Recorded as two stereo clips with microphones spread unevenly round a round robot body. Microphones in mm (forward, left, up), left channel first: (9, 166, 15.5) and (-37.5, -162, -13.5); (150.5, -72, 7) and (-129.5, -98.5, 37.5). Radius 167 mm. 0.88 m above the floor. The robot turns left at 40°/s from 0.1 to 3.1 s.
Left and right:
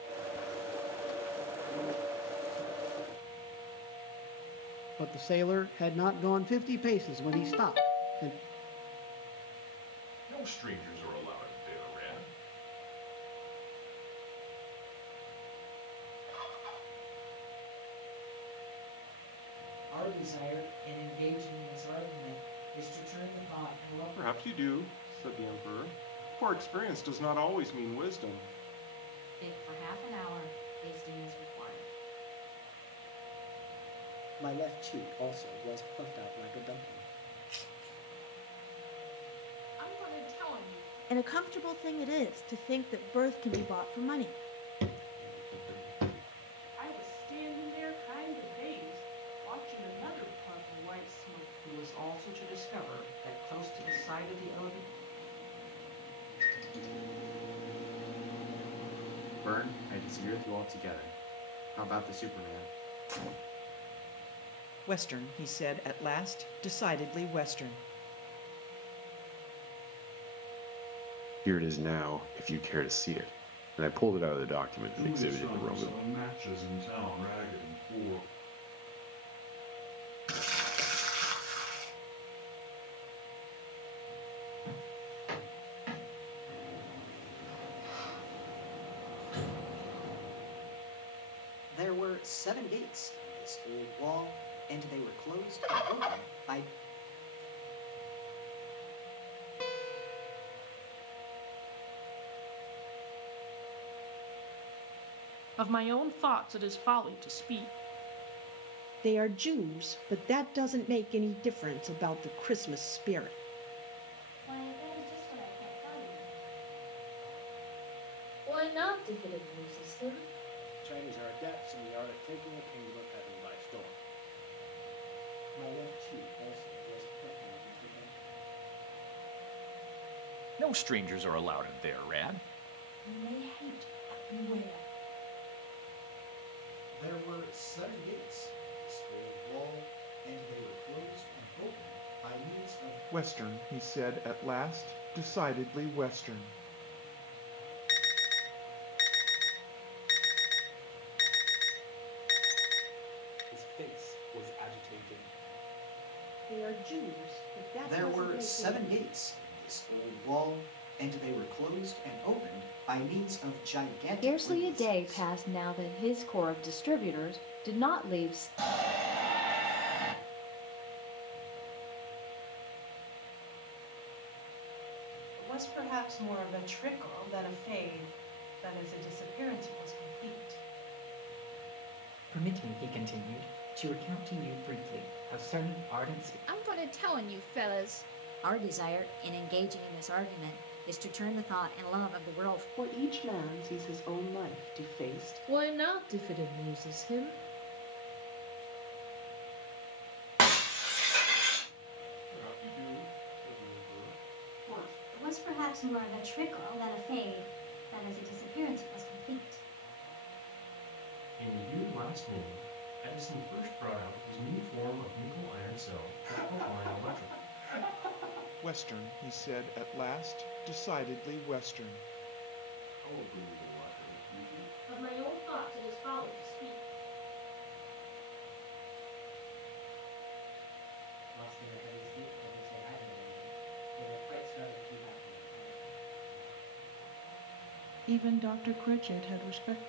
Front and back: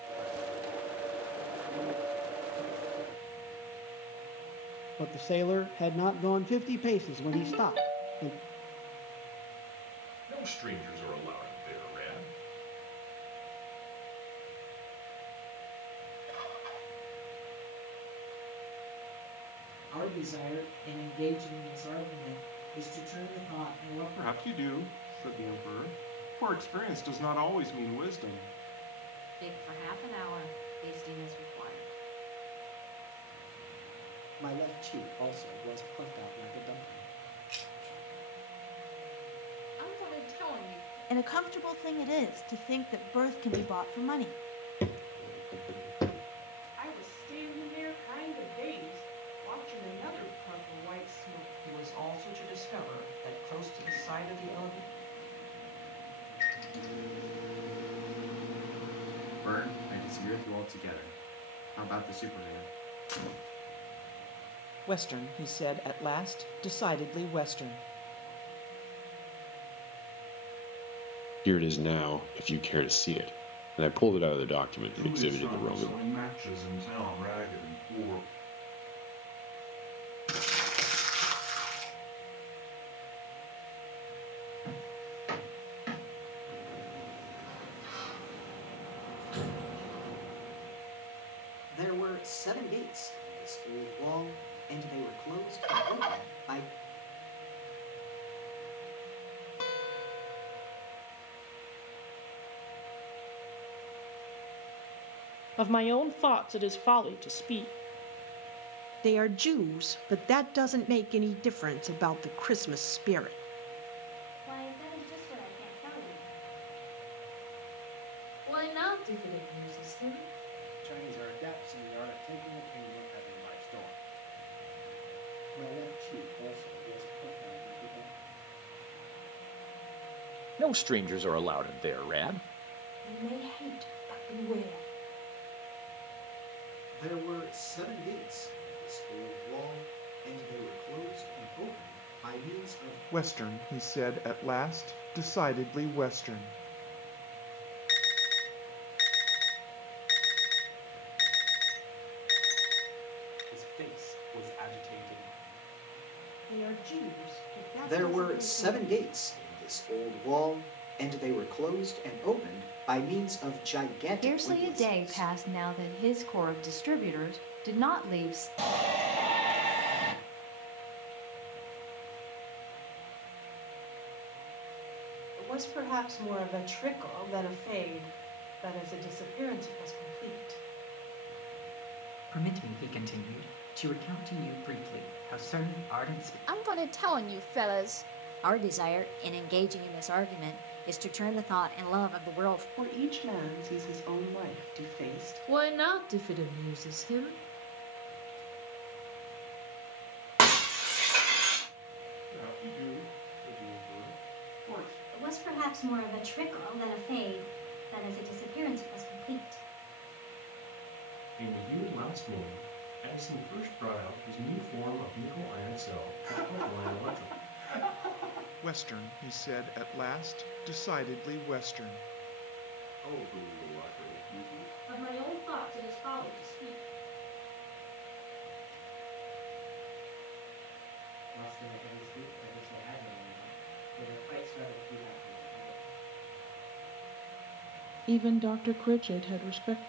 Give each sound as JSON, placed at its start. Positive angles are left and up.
{"t": 5.0, "sound": "a man speaking", "azimuth_deg": 30, "distance_m": 0.5}
{"t": 7.3, "sound": "a ringtone", "azimuth_deg": 110, "distance_m": 2.5}
{"t": 10.3, "sound": "a man speaking", "azimuth_deg": -120, "distance_m": 5.5}
{"t": 16.3, "sound": "a bird", "azimuth_deg": -120, "distance_m": 4.5}
{"t": 19.9, "sound": "a woman speaking", "azimuth_deg": -130, "distance_m": 9.0}
{"t": 24.2, "sound": "a man speaking", "azimuth_deg": 35, "distance_m": 1.5}
{"t": 29.4, "sound": "a woman speaking", "azimuth_deg": -135, "distance_m": 2.5}
{"t": 34.4, "sound": "a man speaking", "azimuth_deg": 145, "distance_m": 1.5}
{"t": 37.5, "sound": "keys jangling", "azimuth_deg": -150, "distance_m": 4.0}
{"t": 39.8, "sound": "a woman speaking", "azimuth_deg": -55, "distance_m": 3.0}
{"t": 41.1, "sound": "a woman speaking", "azimuth_deg": 20, "distance_m": 0.7}
{"t": 43.5, "sound": "footsteps", "azimuth_deg": -125, "distance_m": 0.9}
{"t": 46.8, "sound": "a woman speaking", "azimuth_deg": -120, "distance_m": 6.5}
{"t": 51.6, "sound": "a woman speaking", "azimuth_deg": -145, "distance_m": 3.5}
{"t": 53.8, "sound": "a microwave", "azimuth_deg": 10, "distance_m": 0.9}
{"t": 59.5, "sound": "a man speaking", "azimuth_deg": 20, "distance_m": 1.9}
{"t": 63.1, "sound": "a gunshot", "azimuth_deg": -20, "distance_m": 1.3}
{"t": 64.9, "sound": "a man speaking", "azimuth_deg": 35, "distance_m": 0.6}
{"t": 71.5, "sound": "a man speaking", "azimuth_deg": -30, "distance_m": 0.6}
{"t": 74.9, "sound": "a man speaking", "azimuth_deg": -150, "distance_m": 8.5}
{"t": 80.3, "sound": "crumpling", "azimuth_deg": -110, "distance_m": 5.0}
{"t": 84.7, "sound": "footsteps", "azimuth_deg": -125, "distance_m": 9.0}
{"t": 86.5, "sound": "a sliding door", "azimuth_deg": -140, "distance_m": 7.0}
{"t": 91.7, "sound": "a man speaking", "azimuth_deg": 45, "distance_m": 1.7}
{"t": 95.6, "sound": "a bird", "azimuth_deg": 175, "distance_m": 2.5}
{"t": 99.6, "sound": "a guitar", "azimuth_deg": -5, "distance_m": 1.4}
{"t": 105.6, "sound": "a woman speaking", "azimuth_deg": -60, "distance_m": 0.8}
{"t": 109.0, "sound": "a woman speaking", "azimuth_deg": -155, "distance_m": 0.7}
{"t": 114.5, "sound": "a woman speaking", "azimuth_deg": -80, "distance_m": 3.5}
{"t": 118.5, "sound": "a woman speaking", "azimuth_deg": -10, "distance_m": 3.0}
{"t": 120.8, "sound": "a man speaking", "azimuth_deg": 160, "distance_m": 2.5}
{"t": 125.5, "sound": "a man speaking", "azimuth_deg": -125, "distance_m": 9.5}
{"t": 130.6, "sound": "a man speaking", "azimuth_deg": -95, "distance_m": 0.6}
{"t": 133.0, "sound": "a woman speaking", "azimuth_deg": -80, "distance_m": 3.5}
{"t": 136.9, "sound": "a man speaking", "azimuth_deg": -145, "distance_m": 9.5}
{"t": 143.1, "sound": "a man speaking", "azimuth_deg": -40, "distance_m": 0.6}
{"t": 147.9, "sound": "an alarm", "azimuth_deg": 30, "distance_m": 2.5}
{"t": 153.5, "sound": "a man speaking", "azimuth_deg": -170, "distance_m": 2.5}
{"t": 156.5, "sound": "a woman speaking", "azimuth_deg": -10, "distance_m": 2.0}
{"t": 157.8, "sound": "a man speaking", "azimuth_deg": -85, "distance_m": 3.5}
{"t": 164.2, "sound": "a woman speaking", "azimuth_deg": 160, "distance_m": 1.3}
{"t": 168.6, "sound": "a shout", "azimuth_deg": -110, "distance_m": 4.5}
{"t": 175.4, "sound": "a woman speaking", "azimuth_deg": -100, "distance_m": 4.0}
{"t": 182.3, "sound": "a man speaking", "azimuth_deg": -25, "distance_m": 2.5}
{"t": 186.5, "sound": "a woman speaking", "azimuth_deg": -95, "distance_m": 0.7}
{"t": 188.4, "sound": "a woman speaking", "azimuth_deg": -145, "distance_m": 0.8}
{"t": 192.8, "sound": "a woman speaking", "azimuth_deg": 160, "distance_m": 1.8}
{"t": 195.5, "sound": "a woman speaking", "azimuth_deg": -155, "distance_m": 1.1}
{"t": 200.4, "sound": "breaking glass", "azimuth_deg": -145, "distance_m": 8.0}
{"t": 202.3, "sound": "a man speaking", "azimuth_deg": -130, "distance_m": 9.0}
{"t": 205.1, "sound": "a woman speaking", "azimuth_deg": -145, "distance_m": 6.0}
{"t": 211.4, "sound": "a man speaking", "azimuth_deg": -125, "distance_m": 8.5}
{"t": 216.2, "sound": "laughter", "azimuth_deg": -140, "distance_m": 8.0}
{"t": 218.6, "sound": "a man speaking", "azimuth_deg": 10, "distance_m": 0.6}
{"t": 223.0, "sound": "a man speaking", "azimuth_deg": -140, "distance_m": 9.5}
{"t": 224.9, "sound": "a woman speaking", "azimuth_deg": -145, "distance_m": 9.5}
{"t": 231.3, "sound": "a man speaking", "azimuth_deg": -120, "distance_m": 8.0}
{"t": 238.1, "sound": "a woman speaking", "azimuth_deg": -100, "distance_m": 1.0}